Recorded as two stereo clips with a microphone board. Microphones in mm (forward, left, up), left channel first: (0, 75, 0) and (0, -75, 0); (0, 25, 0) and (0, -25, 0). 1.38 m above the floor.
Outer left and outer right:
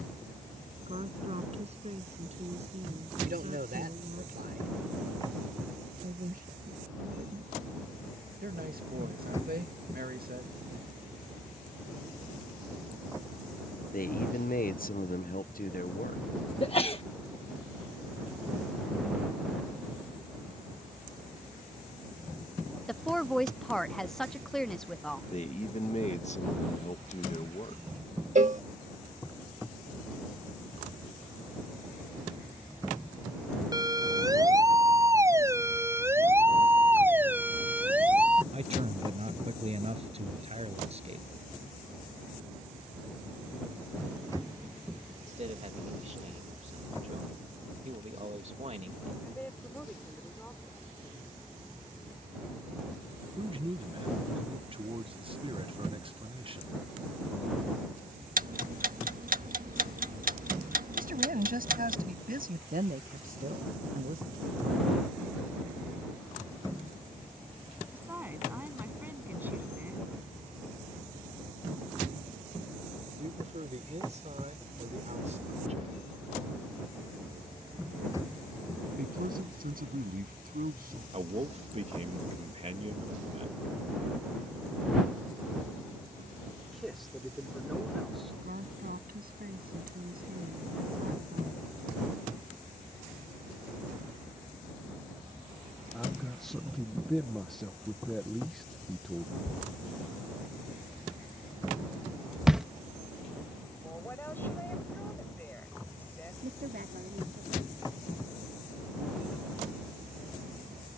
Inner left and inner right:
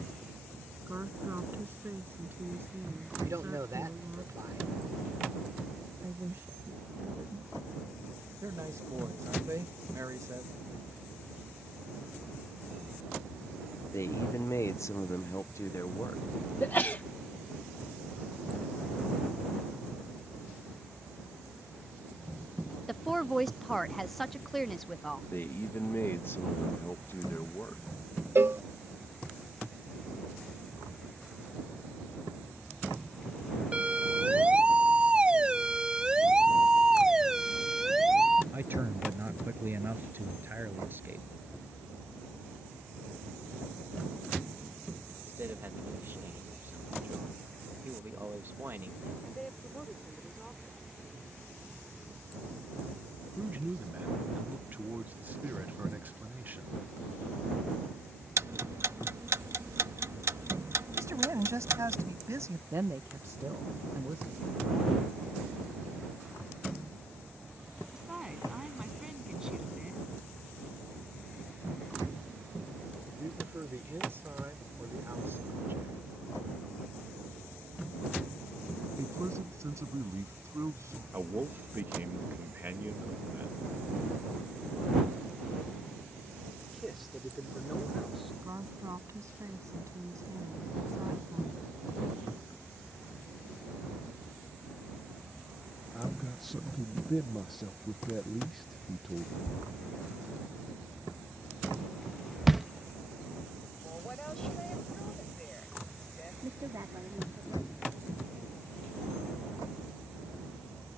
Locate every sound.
0.9 s a woman speaking: 40° right (ahead or behind); by 4.2 s 45° right (ahead or behind)
3.2 s a man speaking: 80° right
6.0 s a woman speaking: 60° right (ahead or behind)
8.4 s a man speaking: 80° right
13.9 s a man speaking: 70° left (ahead or behind)
16.6 s a sneeze: 40° left (ahead or behind)
22.9 s a woman speaking: 5° left (ahead or behind)
25.3 s a man speaking: 50° left (ahead or behind)
28.4 s a cowbell: 55° right (ahead or behind)
33.7 s a siren: 25° right (ahead or behind); by 38.4 s 10° right (ahead or behind)
38.5 s a man speaking: 45° right (ahead or behind)
45.1 s a man speaking: 50° right (ahead or behind)
49.2 s a woman speaking: 10° left (ahead or behind)
53.4 s a man speaking: 35° right (ahead or behind)
58.4 s ticking: 65° right (ahead or behind)
61.0 s a man speaking: 70° right (ahead or behind)
62.7 s a woman speaking: 65° right (ahead or behind)
67.9 s a woman speaking: 10° right (ahead or behind)
73.2 s a man speaking: 50° right (ahead or behind)
79.0 s a man speaking: 70° right (ahead or behind)
81.1 s a man speaking: 45° right (ahead or behind)
86.7 s a man speaking: centre (ahead or behind)
88.4 s a woman speaking: 80° right
95.9 s a man speaking: centre (ahead or behind)
99.5 s a thud: 5° right (ahead or behind)
103.8 s a woman speaking: 15° left (ahead or behind)
106.4 s a woman speaking: 80° right